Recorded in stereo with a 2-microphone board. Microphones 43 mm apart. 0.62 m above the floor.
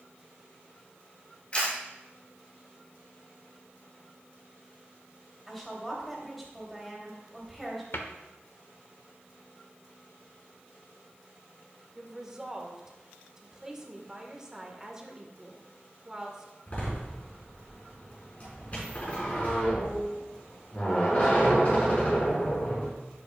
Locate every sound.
1.5 s a camera shutter: 30° left (ahead or behind), 5 m
5.5 s a woman speaking: centre (ahead or behind), 3.5 m
7.9 s a cupboard door: 70° left (ahead or behind), 0.9 m
11.9 s a woman speaking: 15° right (ahead or behind), 1.7 m
16.7 s a door slam: 35° left (ahead or behind), 5 m